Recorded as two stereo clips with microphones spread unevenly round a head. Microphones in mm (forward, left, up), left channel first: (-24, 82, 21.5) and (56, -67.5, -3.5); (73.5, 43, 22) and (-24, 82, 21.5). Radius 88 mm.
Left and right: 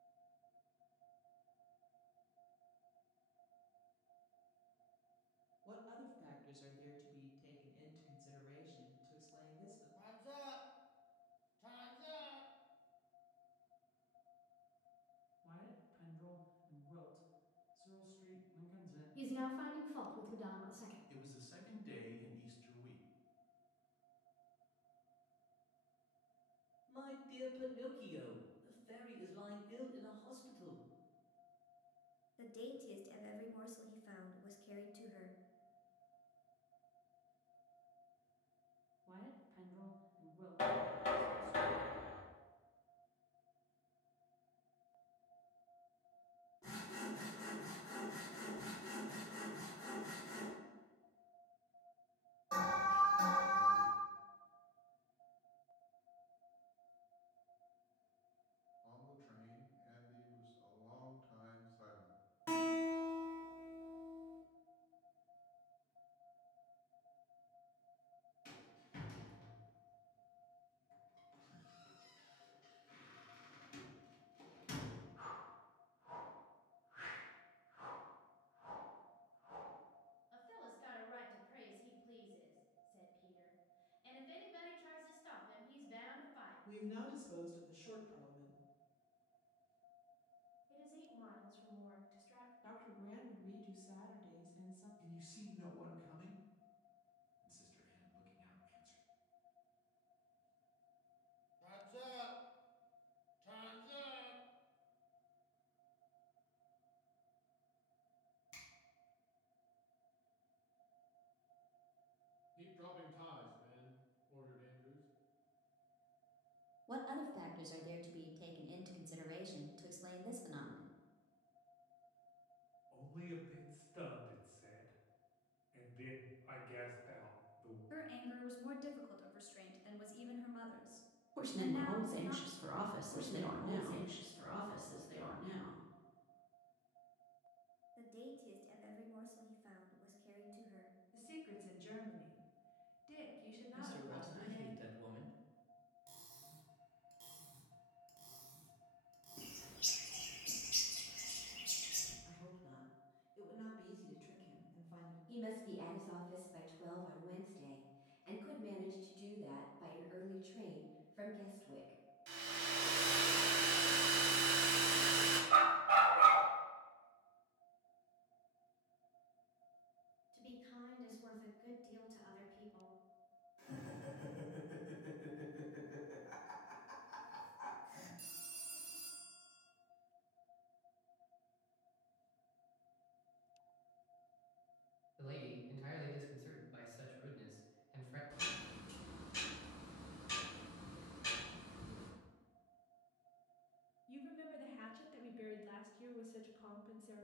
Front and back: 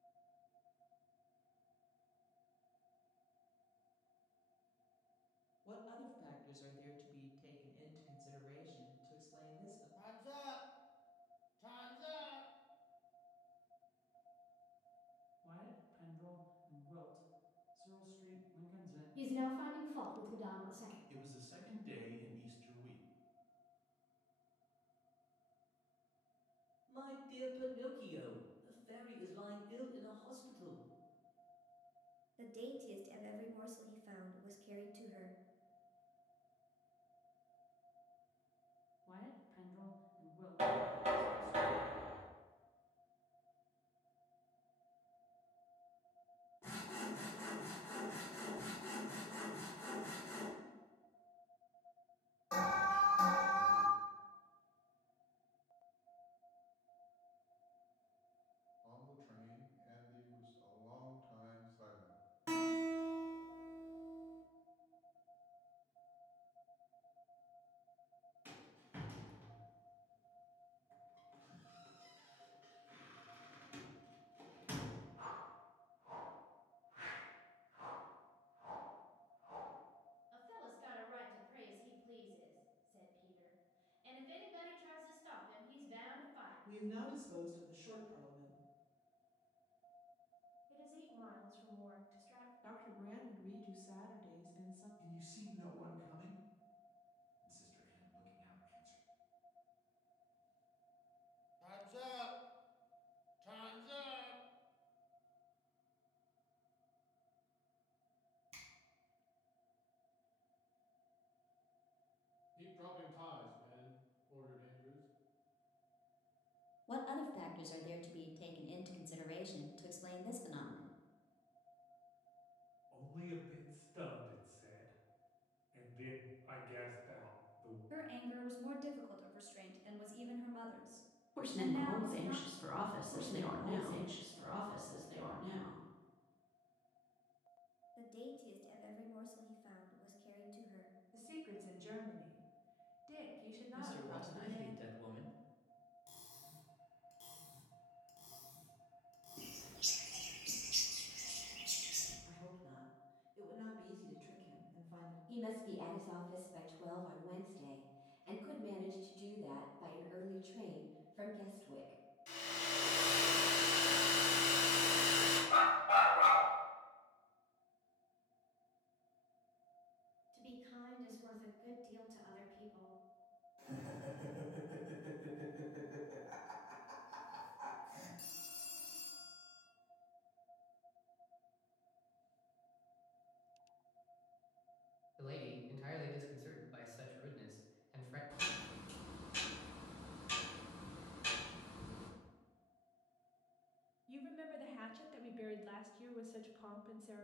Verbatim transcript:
What other factors are there to be taken into consideration to explain this? Time's up! Time's up! Wyatt, Penville, and Wilt. Searle Street, Lincoln's Inn. He is now finding fault with Madame the second. It was the second day in Easter week. My dear Pinocchio, the fairy is lying ill in a hospital. The daintiest of every morsel he found was carried to her. Wyatt, Penville, and Wilt. On the train, Andy was a long time silent. A fellow's got a right to pray as he pleases, said Peter. And if anybody tries to stop him, he's bound to fight. We have now disposed of the short parliament. It is eight miles from Warwick to Stratford. Doctor Brand would read you Saturdays and Sundays. And you see no one coming? And Sister Anne, looking out, answered. Time's up! Time's up! Keep dropping ties, men, ordered Andrews. What other factors are there to be taken into consideration to explain this phenomenon? Only a bit stunned, it said, and then I gasped out the... Her anger was more difficult of restraint than was even her mother's. Of course, men were always anxious for office as they are now. anxious for office as they are now. The daintiest of every morsel he found was carried to her. The secrets in Germany. Dick, you should not have lost my name. That woman. It would not be easy to trick him and find him. He must be at his office by twelve on Wednesday, and could manage to do that by an early train from Guestwick. To be kind is worth a good deal to other people. The lady, entirely disconcerted by such rudeness, and fretful. You remember the hatchet that we buried last year with such pomp and ceremony?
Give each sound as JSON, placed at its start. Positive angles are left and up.
{"t": 5.7, "sound": "a woman speaking", "azimuth_deg": -5, "distance_m": 1.0}
{"t": 10.0, "sound": "a man speaking", "azimuth_deg": 40, "distance_m": 0.5}
{"t": 15.4, "sound": "a woman speaking", "azimuth_deg": 110, "distance_m": 2.0}
{"t": 19.1, "sound": "a woman speaking", "azimuth_deg": -160, "distance_m": 1.2}
{"t": 21.1, "sound": "a man speaking", "azimuth_deg": 155, "distance_m": 0.9}
{"t": 26.9, "sound": "a man speaking", "azimuth_deg": 175, "distance_m": 1.9}
{"t": 32.4, "sound": "a woman speaking", "azimuth_deg": 150, "distance_m": 0.5}
{"t": 39.1, "sound": "a woman speaking", "azimuth_deg": -25, "distance_m": 0.7}
{"t": 40.6, "sound": "knocking", "azimuth_deg": 160, "distance_m": 0.7}
{"t": 46.6, "sound": "sawing", "azimuth_deg": 50, "distance_m": 0.9}
{"t": 52.5, "sound": "an alarm", "azimuth_deg": 55, "distance_m": 1.7}
{"t": 58.8, "sound": "a man speaking", "azimuth_deg": 170, "distance_m": 2.0}
{"t": 62.5, "sound": "a guitar", "azimuth_deg": -160, "distance_m": 0.7}
{"t": 68.5, "sound": "a rattle", "azimuth_deg": 90, "distance_m": 0.7}
{"t": 75.2, "sound": "a whoosh", "azimuth_deg": -165, "distance_m": 1.5}
{"t": 80.3, "sound": "a woman speaking", "azimuth_deg": -175, "distance_m": 1.3}
{"t": 86.7, "sound": "a woman speaking", "azimuth_deg": 175, "distance_m": 1.1}
{"t": 90.7, "sound": "a woman speaking", "azimuth_deg": 150, "distance_m": 1.5}
{"t": 92.6, "sound": "a woman speaking", "azimuth_deg": 55, "distance_m": 1.4}
{"t": 95.0, "sound": "a man speaking", "azimuth_deg": -175, "distance_m": 1.5}
{"t": 101.6, "sound": "a man speaking", "azimuth_deg": 70, "distance_m": 0.9}
{"t": 108.5, "sound": "a finger snap", "azimuth_deg": 145, "distance_m": 1.0}
{"t": 112.6, "sound": "a man speaking", "azimuth_deg": 110, "distance_m": 1.7}
{"t": 116.9, "sound": "a woman speaking", "azimuth_deg": -5, "distance_m": 0.7}
{"t": 122.9, "sound": "a man speaking", "azimuth_deg": 170, "distance_m": 2.0}
{"t": 127.9, "sound": "a woman speaking", "azimuth_deg": 145, "distance_m": 0.7}
{"t": 131.4, "sound": "a woman speaking", "azimuth_deg": -85, "distance_m": 0.5}
{"t": 133.1, "sound": "a woman speaking", "azimuth_deg": 150, "distance_m": 1.9}
{"t": 138.0, "sound": "a woman speaking", "azimuth_deg": 5, "distance_m": 0.6}
{"t": 141.1, "sound": "a woman speaking", "azimuth_deg": 105, "distance_m": 1.0}
{"t": 143.7, "sound": "a man speaking", "azimuth_deg": -20, "distance_m": 0.8}
{"t": 146.1, "sound": "cutlery clinking", "azimuth_deg": -20, "distance_m": 0.6}
{"t": 149.4, "sound": "a bird", "azimuth_deg": -160, "distance_m": 0.5}
{"t": 152.2, "sound": "a woman speaking", "azimuth_deg": 175, "distance_m": 0.7}
{"t": 155.3, "sound": "a woman speaking", "azimuth_deg": -170, "distance_m": 1.6}
{"t": 162.3, "sound": "a hair dryer", "azimuth_deg": -35, "distance_m": 0.8}
{"t": 165.5, "sound": "a dog barking", "azimuth_deg": -45, "distance_m": 0.7}
{"t": 170.3, "sound": "a woman speaking", "azimuth_deg": 160, "distance_m": 1.2}
{"t": 173.6, "sound": "laughter", "azimuth_deg": 135, "distance_m": 1.5}
{"t": 178.2, "sound": "a phone ringing", "azimuth_deg": -5, "distance_m": 0.7}
{"t": 185.2, "sound": "a man speaking", "azimuth_deg": 70, "distance_m": 1.7}
{"t": 188.3, "sound": "ticking", "azimuth_deg": 50, "distance_m": 1.3}
{"t": 194.1, "sound": "a woman speaking", "azimuth_deg": 75, "distance_m": 0.8}